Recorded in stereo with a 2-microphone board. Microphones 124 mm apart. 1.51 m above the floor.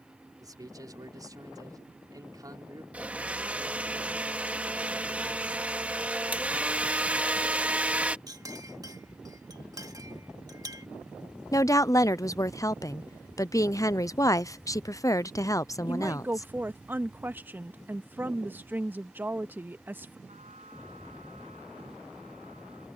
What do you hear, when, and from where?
0.4 s a man speaking: 30° right (ahead or behind)
2.9 s a blender: 10° right (ahead or behind)
8.3 s a clink: 30° right (ahead or behind)
11.5 s a woman speaking: 25° left (ahead or behind)
15.9 s a woman speaking: 15° right (ahead or behind)
20.3 s a trumpet: 65° right (ahead or behind)